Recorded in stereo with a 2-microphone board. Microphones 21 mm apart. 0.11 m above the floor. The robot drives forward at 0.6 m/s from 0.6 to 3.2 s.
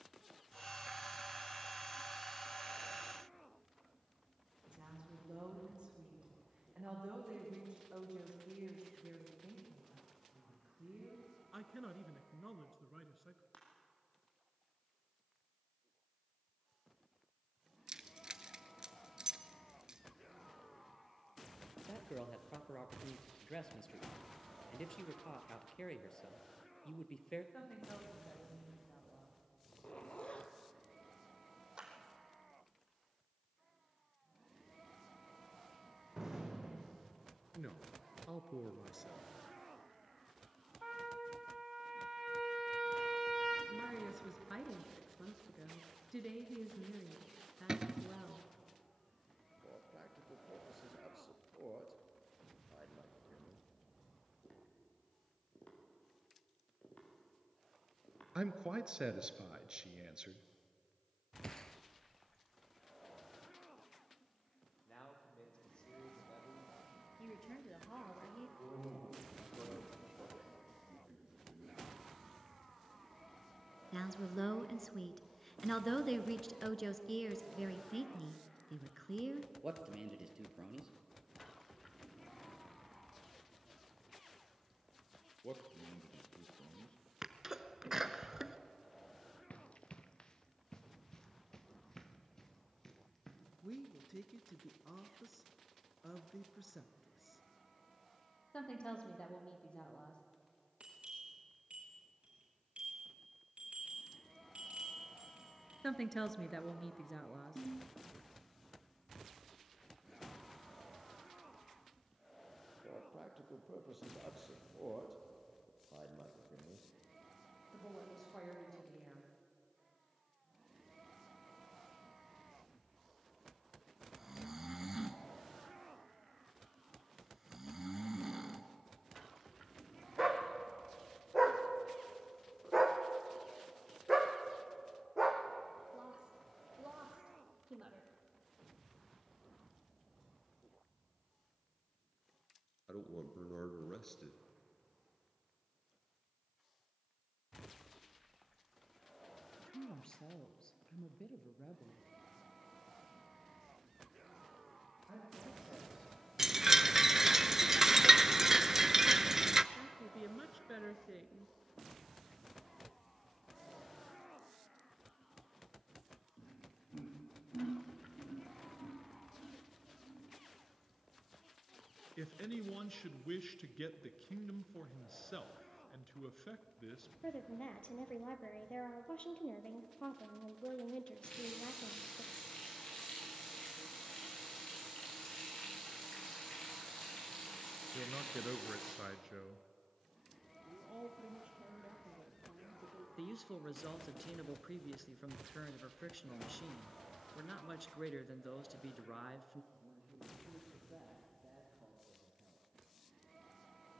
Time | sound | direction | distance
4.7 | a woman speaking | 45° right (ahead or behind) | 7 m
11.5 | a man speaking | 5° right (ahead or behind) | 1.2 m
13.5 | crushing | 70° left (ahead or behind) | 5.5 m
17.9 | keys jangling | 35° right (ahead or behind) | 1.3 m
21.8 | a man speaking | 30° left (ahead or behind) | 1.8 m
27.5 | a woman speaking | 40° left (ahead or behind) | 8 m
29.6 | a zipper | 60° left (ahead or behind) | 1.9 m
31.8 | a clap | 40° right (ahead or behind) | 4 m
36.1 | an explosion | 10° right (ahead or behind) | 5 m
37.5 | a man speaking | 10° right (ahead or behind) | 1.3 m
40.8 | a trumpet | 10° right (ahead or behind) | 6 m
43.7 | a woman speaking | 10° right (ahead or behind) | 1.7 m
47.7 | a cupboard door | 30° right (ahead or behind) | 0.9 m
49.6 | a man speaking | 5° right (ahead or behind) | 2.0 m
54.5 | tapping | 60° left (ahead or behind) | 7 m
58.4 | a man speaking | 40° right (ahead or behind) | 1.4 m
61.4 | a gunshot | 30° left (ahead or behind) | 0.7 m
64.8 | a man speaking | 50° left (ahead or behind) | 4.5 m
67.2 | a woman speaking | 15° left (ahead or behind) | 2.5 m
68.6 | a man speaking | 40° right (ahead or behind) | 9.5 m
73.9 | a woman speaking | 10° left (ahead or behind) | 1.2 m
79.6 | a man speaking | 25° right (ahead or behind) | 2 m
85.4 | a man speaking | 50° left (ahead or behind) | 1.8 m
87.2 | a sneeze | 20° right (ahead or behind) | 1.3 m
89.5 | running footsteps | 70° left (ahead or behind) | 0.9 m
93.6 | a woman speaking | centre (ahead or behind) | 1.5 m
98.5 | a woman speaking | 50° left (ahead or behind) | 4.5 m
100.8 | a bell | 55° right (ahead or behind) | 6 m
105.8 | a woman speaking | 15° left (ahead or behind) | 1.2 m
107.5 | a ringtone | 35° left (ahead or behind) | 1.4 m
112.8 | a man speaking | 5° right (ahead or behind) | 2.5 m
117.7 | a woman speaking | 20° left (ahead or behind) | 5.5 m
124.2 | snoring | 15° right (ahead or behind) | 1.3 m
130.2 | a dog barking | 10° right (ahead or behind) | 3 m
135.9 | a woman speaking | 45° right (ahead or behind) | 4 m
142.9 | a man speaking | 15° left (ahead or behind) | 1.7 m
149.6 | a woman speaking | 40° left (ahead or behind) | 1.5 m
155.1 | a man speaking | 20° right (ahead or behind) | 8.5 m
156.4 | a chime | 20° right (ahead or behind) | 0.8 m
159.7 | a woman speaking | 5° right (ahead or behind) | 1.3 m
166.4 | laughter | 45° left (ahead or behind) | 6 m
172.2 | a man speaking | 15° left (ahead or behind) | 1.1 m
177.2 | a woman speaking | 55° left (ahead or behind) | 2 m
181.2 | a running tap | 65° left (ahead or behind) | 7.5 m
187.9 | a man speaking | 15° right (ahead or behind) | 1.1 m
190.7 | a man speaking | 55° right (ahead or behind) | 3 m
193.2 | a man speaking | centre (ahead or behind) | 1.1 m
199.7 | a man speaking | 35° right (ahead or behind) | 4.5 m